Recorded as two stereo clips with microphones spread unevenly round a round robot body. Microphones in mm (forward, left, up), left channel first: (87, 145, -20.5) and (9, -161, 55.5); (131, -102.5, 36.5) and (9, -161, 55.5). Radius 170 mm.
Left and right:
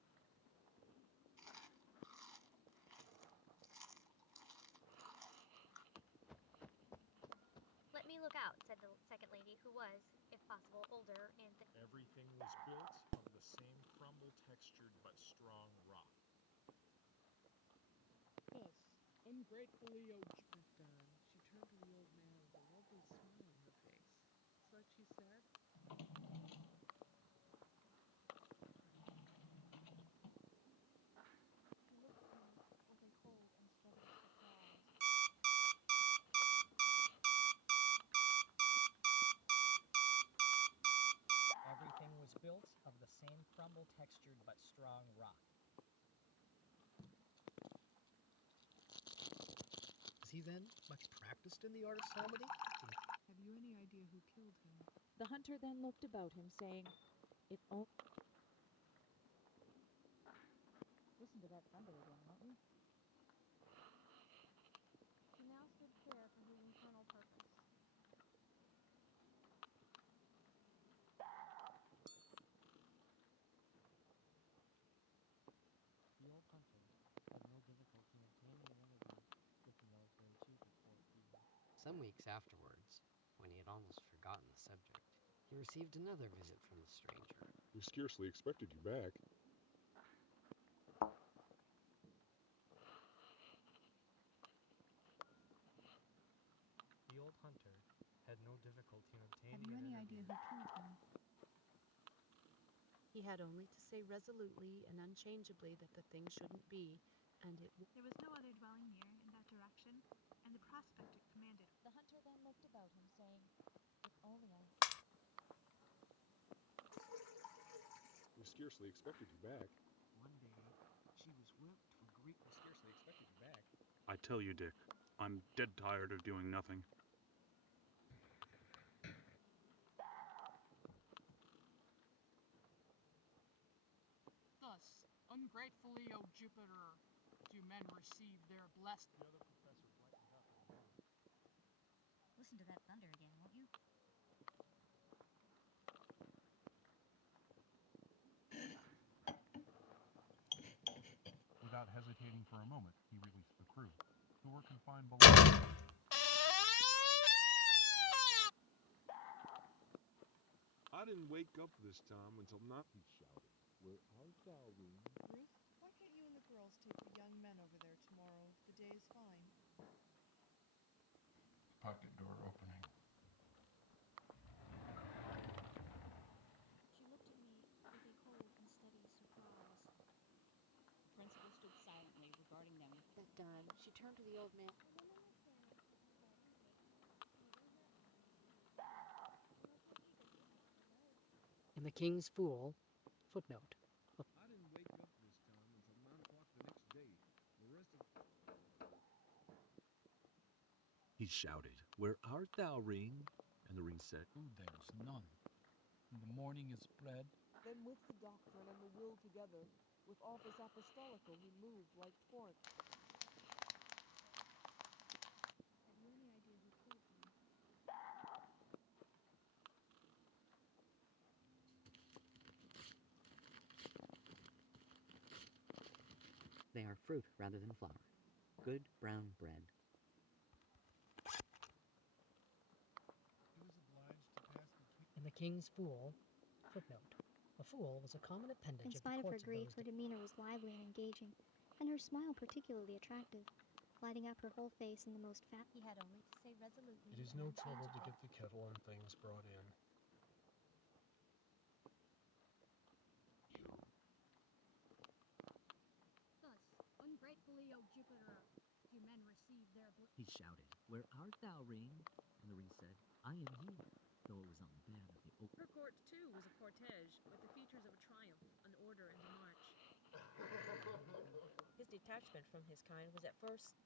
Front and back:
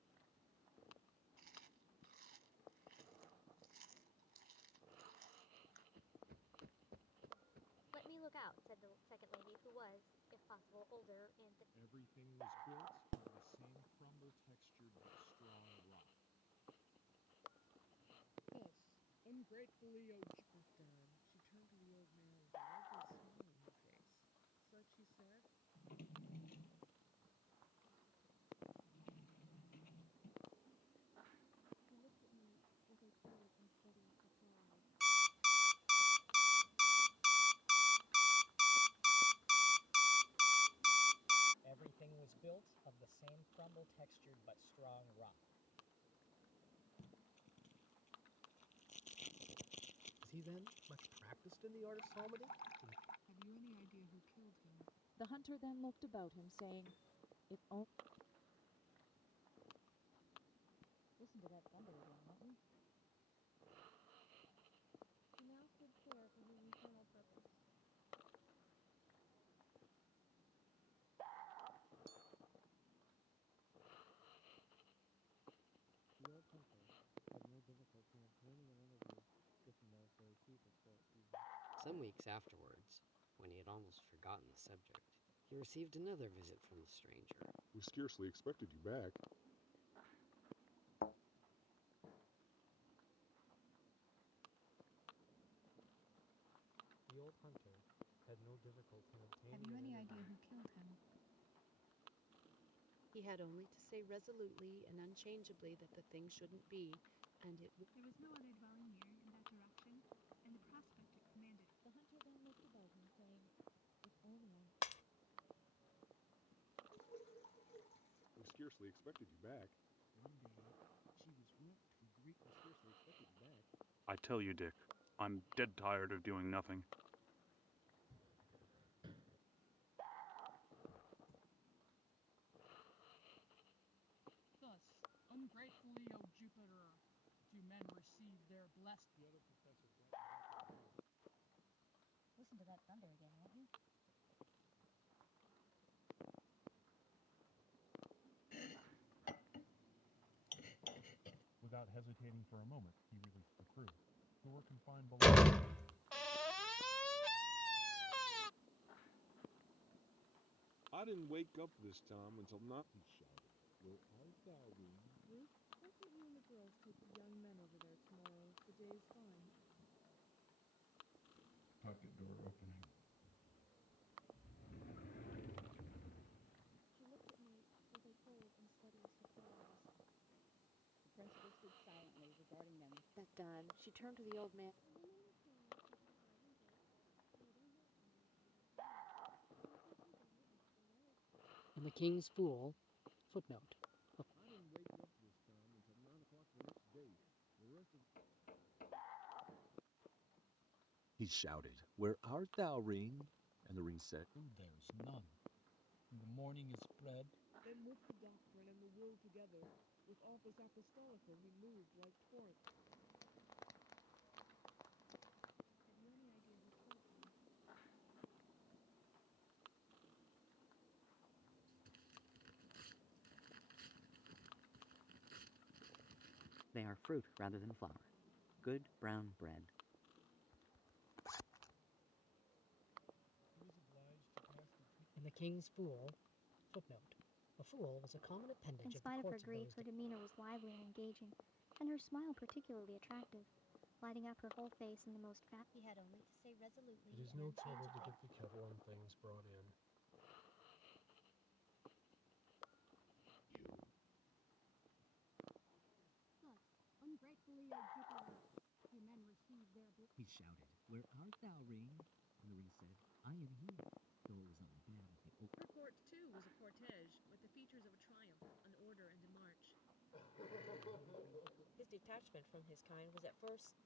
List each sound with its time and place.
1.4 s chewing: 170° left
6.0 s running footsteps: 175° left; by 7.8 s 155° left
7.9 s a woman speaking: 85° left
11.7 s a man speaking: 85° left
18.5 s a woman speaking: 10° left
20.5 s a woman speaking: 20° left
25.8 s a drawer: 55° left
31.8 s a woman speaking: 90° left
35.0 s an alarm clock: 65° right
41.6 s a man speaking: 30° left
47.0 s tape being pulled: straight ahead
50.2 s a man speaking: 125° left
52.0 s dripping: 85° left
53.3 s a woman speaking: 5° left
55.2 s a woman speaking: 35° left
56.9 s a piano: 70° left
61.2 s a woman speaking: straight ahead
65.3 s a woman speaking: 45° left
72.1 s a chime: straight behind
76.2 s a man speaking: 110° left
81.8 s a man speaking: 130° right
87.7 s a man speaking: 35° left
91.0 s a thud: 35° left
97.1 s a man speaking: 80° left
99.5 s a woman speaking: 170° right
103.1 s a woman speaking: 165° right
108.0 s a woman speaking: 60° left
111.8 s a woman speaking: 85° left
114.8 s breaking glass: 60° left
116.9 s dripping: 90° left
118.4 s a man speaking: 75° left
120.1 s a woman speaking: 50° left
122.4 s a man speaking: 100° left
124.1 s a man speaking: 75° right
128.1 s a cupboard door: 130° left
130.9 s a squeak: 40° left
134.6 s a woman speaking: 75° left
139.2 s a man speaking: 55° left
142.4 s a woman speaking: 130° left
148.5 s chopping: 5° left
151.6 s a man speaking: 55° left
155.2 s a door slam: 110° left
160.9 s a man speaking: 140° right
162.9 s a man speaking: 10° right
165.3 s a woman speaking: 105° left
171.3 s a sliding door: 75° left
176.9 s a woman speaking: 130° left
181.1 s a woman speaking: 125° left
183.2 s a woman speaking: 75° right
184.8 s a woman speaking: 100° left
191.8 s a man speaking: 5° right
194.3 s a man speaking: 130° left
198.2 s knocking: 15° left
201.2 s a man speaking: 110° right
204.3 s a man speaking: 5° right
207.6 s a woman speaking: 160° left
212.6 s frying: 105° left
215.9 s a woman speaking: 15° left
221.4 s tearing paper: 175° right
226.7 s a man speaking: 35° right
230.5 s a zipper: 55° left
233.6 s a man speaking: 55° left
235.2 s a man speaking: 15° left
238.8 s a woman speaking: 90° left
245.7 s a woman speaking: 5° left
247.1 s a man speaking: 140° left
253.5 s whispering: 45° left
256.4 s a woman speaking: 120° left
260.2 s a man speaking: 160° left
265.6 s a woman speaking: 35° left
269.7 s laughter: 65° left
271.8 s a woman speaking: 20° left